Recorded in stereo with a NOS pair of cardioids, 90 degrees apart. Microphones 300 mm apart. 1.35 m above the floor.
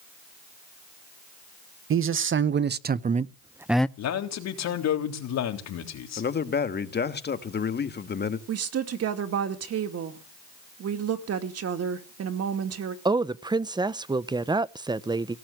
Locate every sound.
1.9 s a man speaking: 50° right, 1.4 m; by 3.9 s 5° left, 0.6 m
4.0 s a man speaking: 70° left, 3.5 m
6.2 s a man speaking: 35° left, 1.9 m
8.5 s a woman speaking: 60° right, 2.5 m
13.1 s a woman speaking: 15° right, 0.9 m